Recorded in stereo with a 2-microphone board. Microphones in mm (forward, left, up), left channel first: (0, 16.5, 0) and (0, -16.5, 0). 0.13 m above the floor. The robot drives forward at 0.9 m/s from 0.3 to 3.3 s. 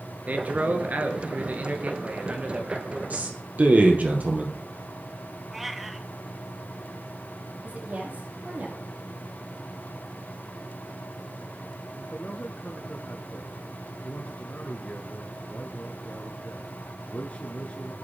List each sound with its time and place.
0.3 s a man speaking: 50° right (ahead or behind), 2.5 m; by 3.0 s 35° right (ahead or behind), 3 m
3.1 s a man speaking: 45° right (ahead or behind), 3 m; by 4.6 s 50° right (ahead or behind), 3 m
5.5 s a cat meowing: 5° right (ahead or behind), 1.0 m
7.6 s a woman speaking: 50° right (ahead or behind), 5.5 m
12.0 s a man speaking: 40° left (ahead or behind), 1.5 m